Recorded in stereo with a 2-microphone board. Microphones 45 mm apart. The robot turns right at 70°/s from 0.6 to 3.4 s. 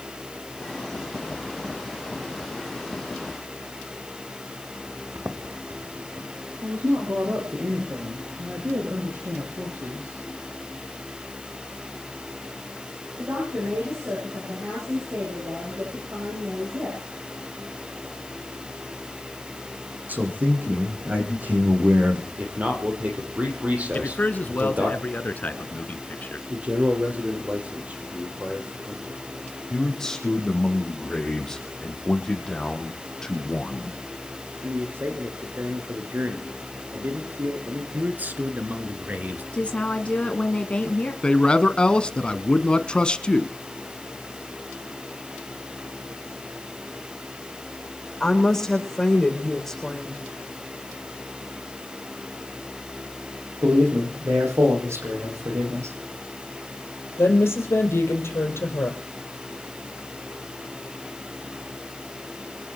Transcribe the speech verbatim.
I was not brought up to anything, and I did understand horses. The doctor made a circuit of the house and stable yard but could find no gift. So thinking, I became aware. If not, we'll take a brief recess. It refers as well to every other type of moving picture. The general resident license should be required for country. Here it stood among the graves and pointed down to one. In the excitement of preparing for the journey, I didn't feel any. Here it stood among the graves. This is how I do it when they bain't here. They rather, Alice, that I would not trust you. I must have fainted, he exclaimed. Believe me, they are full of the spirit of forgiveness. Then Missus Van Degen turned to her.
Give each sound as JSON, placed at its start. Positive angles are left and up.
{"t": 5.2, "sound": "footsteps", "side_deg": -55, "distance_m": 2.0}
{"t": 6.6, "sound": "a woman speaking", "side_deg": -65, "distance_m": 5.5}
{"t": 13.2, "sound": "a woman speaking", "side_deg": -70, "distance_m": 9.0}
{"t": 20.1, "sound": "a man speaking", "side_deg": -40, "distance_m": 6.0}
{"t": 22.4, "sound": "a man speaking", "side_deg": -35, "distance_m": 5.0}
{"t": 23.9, "sound": "a man speaking", "side_deg": 40, "distance_m": 1.5}
{"t": 26.5, "sound": "a man speaking", "side_deg": -35, "distance_m": 5.0}
{"t": 29.7, "sound": "a man speaking", "side_deg": 10, "distance_m": 5.0}
{"t": 34.6, "sound": "a man speaking", "side_deg": -55, "distance_m": 2.5}
{"t": 37.9, "sound": "a man speaking", "side_deg": -40, "distance_m": 2.0}
{"t": 39.5, "sound": "a woman speaking", "side_deg": 30, "distance_m": 1.4}
{"t": 41.2, "sound": "a man speaking", "side_deg": 20, "distance_m": 1.1}
{"t": 48.2, "sound": "a woman speaking", "side_deg": 10, "distance_m": 7.5}
{"t": 53.6, "sound": "a man speaking", "side_deg": -80, "distance_m": 6.5}
{"t": 57.2, "sound": "a woman speaking", "side_deg": 65, "distance_m": 4.5}